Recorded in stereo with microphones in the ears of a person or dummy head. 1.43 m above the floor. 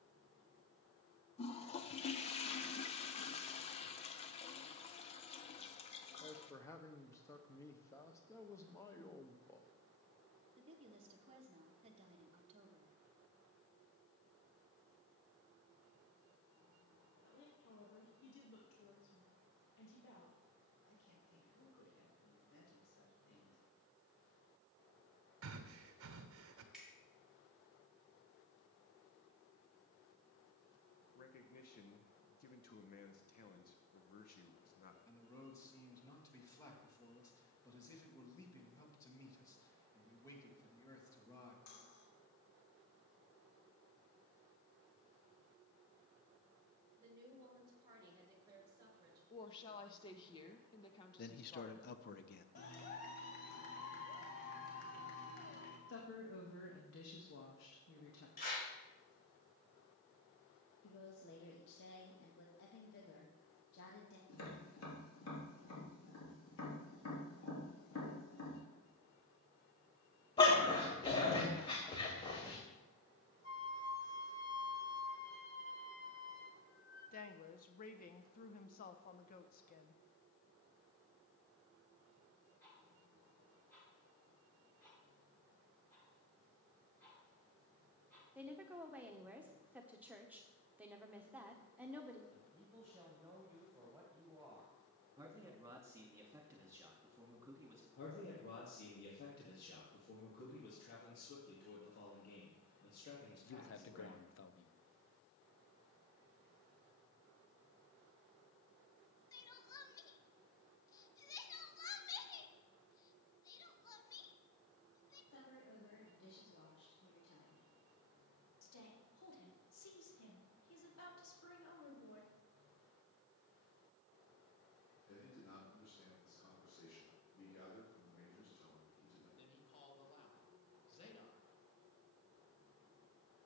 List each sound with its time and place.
1.4 s a toilet flushing: 25° left (ahead or behind), 0.5 m
6.2 s a man speaking: 10° left (ahead or behind), 1.0 m
10.6 s a woman speaking: 30° right (ahead or behind), 1.1 m
17.2 s a woman speaking: 80° left, 2.0 m
20.9 s a man speaking: 70° left (ahead or behind), 5 m
25.4 s breathing: 75° right (ahead or behind), 0.8 m
26.7 s a finger snap: centre (ahead or behind), 3 m
31.1 s a man speaking: 45° left (ahead or behind), 0.7 m
35.0 s a man speaking: 25° left (ahead or behind), 2 m
41.7 s cutlery clinking: 55° left (ahead or behind), 2.5 m
47.0 s a woman speaking: 15° right (ahead or behind), 1.9 m
49.3 s a woman speaking: 30° left (ahead or behind), 1.1 m
51.2 s a man speaking: 60° left (ahead or behind), 0.8 m
52.5 s a clap: 45° left (ahead or behind), 1.6 m
55.9 s a woman speaking: 70° left (ahead or behind), 1.5 m
58.4 s a clap: 45° left (ahead or behind), 5 m
60.8 s a woman speaking: 70° left (ahead or behind), 1.3 m
64.3 s tapping: 85° left, 3.5 m
70.4 s a dog barking: 25° left (ahead or behind), 2.5 m
73.4 s a flute: 80° left, 6 m
77.1 s a woman speaking: 40° left (ahead or behind), 0.8 m
82.6 s ticking: 20° left (ahead or behind), 4.5 m
88.3 s a woman speaking: 15° right (ahead or behind), 1.2 m
92.3 s a man speaking: 15° right (ahead or behind), 1.8 m
95.2 s a man speaking: 20° right (ahead or behind), 1.9 m
98.0 s a man speaking: 60° left (ahead or behind), 2 m
103.5 s a man speaking: 60° left (ahead or behind), 0.8 m
109.3 s crying: 25° left (ahead or behind), 0.8 m
115.3 s a woman speaking: 60° left (ahead or behind), 2.5 m
118.6 s a woman speaking: 85° left, 3 m
125.1 s a man speaking: 65° left (ahead or behind), 4.5 m
129.4 s a man speaking: 40° left (ahead or behind), 2 m